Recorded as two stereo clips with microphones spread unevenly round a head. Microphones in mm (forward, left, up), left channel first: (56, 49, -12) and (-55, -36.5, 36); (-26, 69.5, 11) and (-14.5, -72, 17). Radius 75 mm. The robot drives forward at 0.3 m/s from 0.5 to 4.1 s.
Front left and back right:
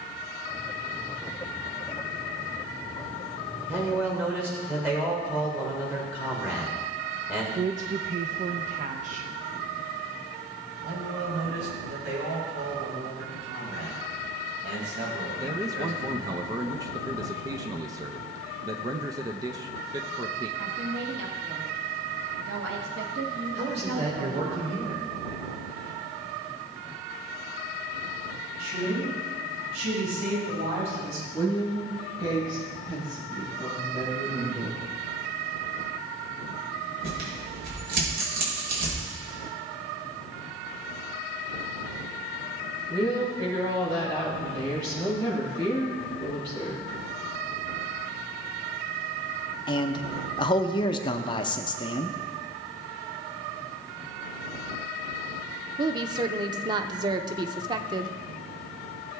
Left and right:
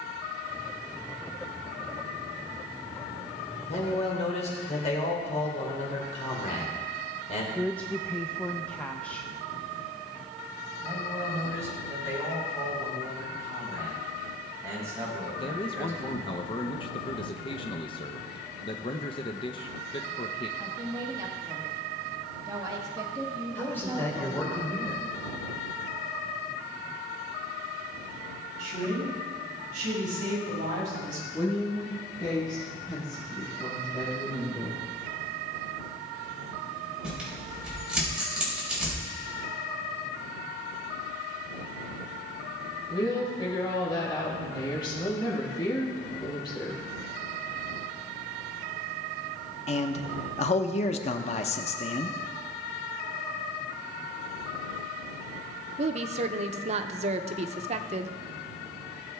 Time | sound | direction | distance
3.7 | a man speaking | 135° left | 3 m
7.5 | a woman speaking | 175° left | 0.6 m
10.8 | a man speaking | 155° right | 5 m
15.4 | a man speaking | 145° left | 0.7 m
20.6 | a woman speaking | 150° right | 1.3 m
23.6 | a man speaking | 170° left | 3 m
28.6 | a woman speaking | 120° right | 6 m
31.3 | a woman speaking | 155° left | 5 m
37.0 | tearing paper | 170° right | 4.5 m
42.9 | a woman speaking | 155° left | 5 m
49.7 | a man speaking | 65° left | 0.9 m
55.8 | a woman speaking | 70° right | 0.7 m